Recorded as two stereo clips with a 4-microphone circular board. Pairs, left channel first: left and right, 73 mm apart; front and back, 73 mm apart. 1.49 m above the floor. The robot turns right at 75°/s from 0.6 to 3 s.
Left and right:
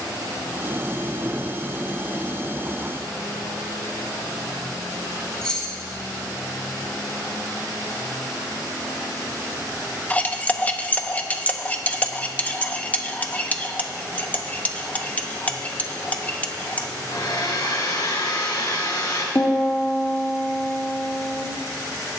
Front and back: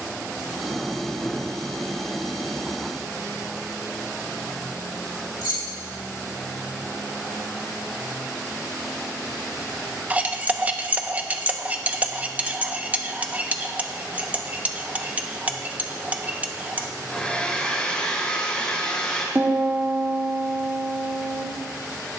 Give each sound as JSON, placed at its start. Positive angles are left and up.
{"t": 5.4, "sound": "keys jangling", "azimuth_deg": 10, "distance_m": 2.0}
{"t": 10.1, "sound": "cutlery clinking", "azimuth_deg": 135, "distance_m": 0.6}
{"t": 17.1, "sound": "a hair dryer", "azimuth_deg": 75, "distance_m": 4.0}
{"t": 19.4, "sound": "a piano", "azimuth_deg": 135, "distance_m": 1.5}